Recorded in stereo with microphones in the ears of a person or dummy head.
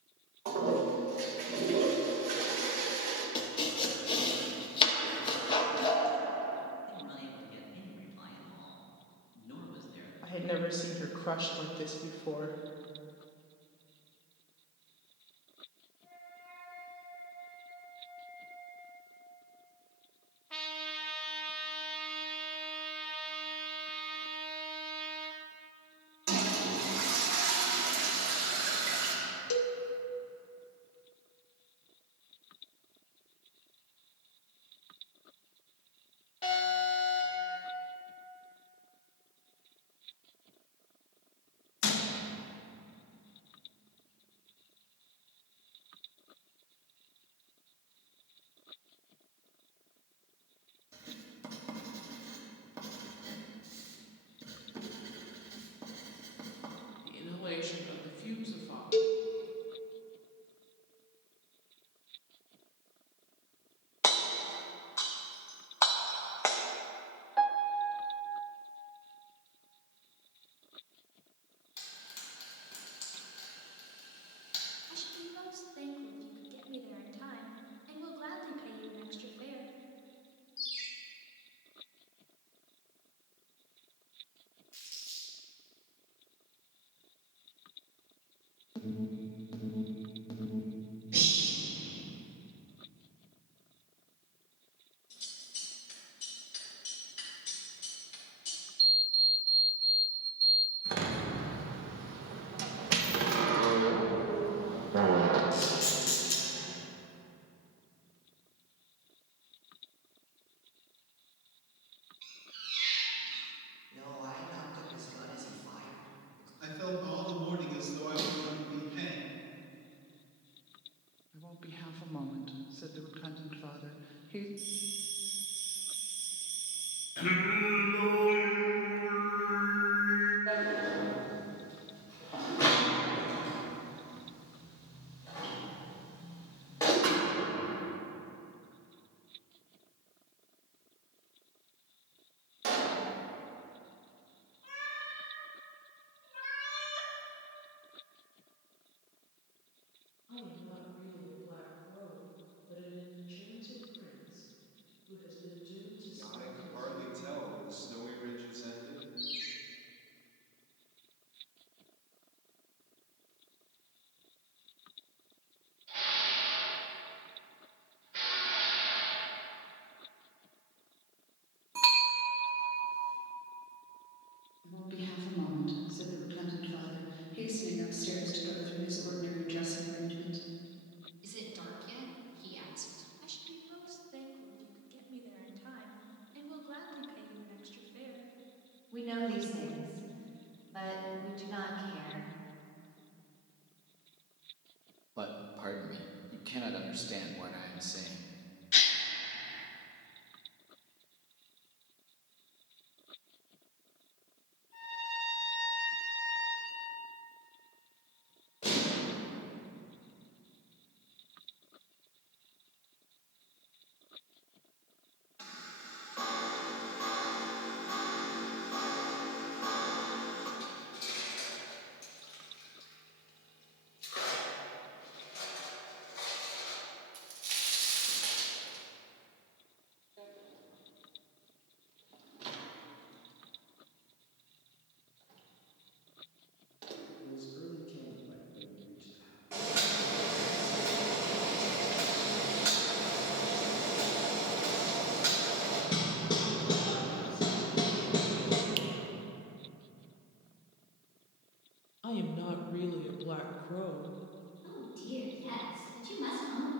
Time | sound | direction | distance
0.5 | a toilet flushing | 40° right (ahead or behind) | 1.0 m
3.4 | chopping | 25° left (ahead or behind) | 0.8 m
6.9 | a man speaking | 65° left (ahead or behind) | 1.8 m
10.2 | a woman speaking | 25° left (ahead or behind) | 0.7 m
16.0 | a flute | 10° left (ahead or behind) | 1.5 m
20.5 | a trumpet | 5° left (ahead or behind) | 0.7 m
26.3 | a toilet flushing | 55° right (ahead or behind) | 1.6 m
29.5 | a cowbell | 85° left | 0.7 m
36.4 | an alarm | 30° left (ahead or behind) | 2 m
41.8 | a gunshot | 65° left (ahead or behind) | 0.5 m
50.9 | writing | 15° right (ahead or behind) | 1.1 m
57.0 | a woman speaking | 60° left (ahead or behind) | 1.0 m
58.9 | a cowbell | 40° left (ahead or behind) | 1.1 m
64.0 | hammering | 15° left (ahead or behind) | 0.6 m
67.4 | a piano | 5° right (ahead or behind) | 0.8 m
71.8 | frying | 30° left (ahead or behind) | 2.5 m
74.9 | a woman speaking | 75° right (ahead or behind) | 1.2 m
80.6 | a ringtone | 60° left (ahead or behind) | 1.1 m
84.7 | crumpling | 15° left (ahead or behind) | 1.3 m
88.8 | an alarm | 25° left (ahead or behind) | 0.7 m
91.1 | breathing | 20° right (ahead or behind) | 1.2 m
95.1 | scissors | 35° left (ahead or behind) | 2.5 m
98.8 | an alarm clock | 40° right (ahead or behind) | 2.0 m
100.8 | a door slam | 60° right (ahead or behind) | 1.1 m
105.5 | a camera shutter | 50° left (ahead or behind) | 1.0 m
112.2 | a squeak | 60° right (ahead or behind) | 1.4 m
113.9 | a man speaking | 85° right | 2.5 m
116.6 | a man speaking | 75° right (ahead or behind) | 2.5 m
118.2 | an explosion | 30° right (ahead or behind) | 0.7 m
121.3 | a woman speaking | 10° left (ahead or behind) | 0.7 m
124.6 | a bell | 60° right (ahead or behind) | 1.7 m
127.2 | singing | 45° left (ahead or behind) | 1.5 m
130.5 | a drawer | 20° left (ahead or behind) | 3 m
137.0 | a thud | 65° right (ahead or behind) | 2.5 m
142.6 | a pop | 60° right (ahead or behind) | 1.7 m
144.6 | a cat meowing | 40° left (ahead or behind) | 1.7 m
150.3 | a woman speaking | 70° left (ahead or behind) | 2 m
156.1 | a man speaking | 35° right (ahead or behind) | 1.5 m
159.2 | a ringtone | 40° left (ahead or behind) | 2.5 m
165.9 | dishes clattering | 40° right (ahead or behind) | 3 m
171.8 | a bell | 10° right (ahead or behind) | 1.2 m
174.6 | a woman speaking | 45° left (ahead or behind) | 1.7 m
181.2 | a woman speaking | 80° right | 2.0 m
183.2 | a woman speaking | 80° right | 1.1 m
188.9 | a woman speaking | centre (ahead or behind) | 2.5 m
195.2 | a man speaking | 15° right (ahead or behind) | 0.8 m
198.7 | a gasp | 40° left (ahead or behind) | 0.7 m
204.7 | a trumpet | 45° left (ahead or behind) | 2.5 m
208.6 | an explosion | 40° left (ahead or behind) | 2 m
215.4 | a chime | 10° left (ahead or behind) | 1.5 m
220.6 | cutlery clinking | 55° left (ahead or behind) | 1.2 m
227.1 | a crack | 40° right (ahead or behind) | 1.6 m
230.2 | a drawer | 40° right (ahead or behind) | 1.0 m
237.1 | a man speaking | 75° left (ahead or behind) | 1.0 m
239.5 | boiling | 10° right (ahead or behind) | 2 m
245.9 | hammering | 20° left (ahead or behind) | 0.8 m
248.8 | a finger snap | 40° right (ahead or behind) | 0.6 m
252.0 | a woman speaking | 40° left (ahead or behind) | 0.7 m
254.6 | a woman speaking | 50° left (ahead or behind) | 1.8 m